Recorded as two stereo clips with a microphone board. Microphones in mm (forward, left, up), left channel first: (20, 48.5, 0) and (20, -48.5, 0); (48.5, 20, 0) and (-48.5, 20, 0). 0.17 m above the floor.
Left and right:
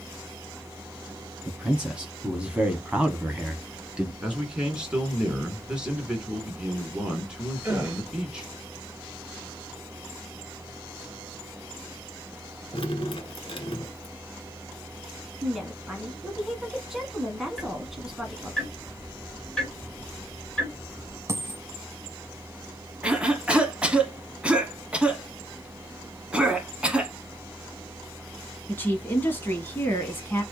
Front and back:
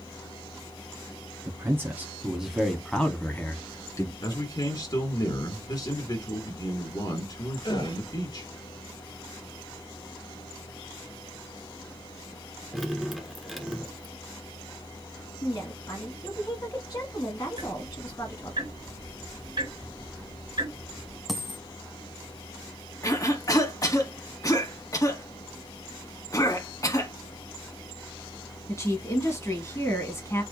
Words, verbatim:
The princess, who was very proud of her hair. As we came still nearer, this individual began to run to and fro on the beach. No, Bunny, you'll behave like a gentleman, that's all, she was Bobby talking. The chief industry here is cat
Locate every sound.
1.4 s a man speaking: 160° right, 1.4 m; by 4.1 s 20° right, 1.5 m
4.2 s a man speaking: 15° right, 2.5 m
7.6 s a gasp: 15° right, 3 m
12.7 s dripping: 90° left, 1.3 m
15.4 s a woman speaking: 5° right, 1.3 m
17.6 s ticking: 170° left, 2 m
21.3 s a dropped coin: 90° right, 0.6 m
23.0 s a cough: 20° right, 1.2 m
28.7 s a woman speaking: 35° left, 1.4 m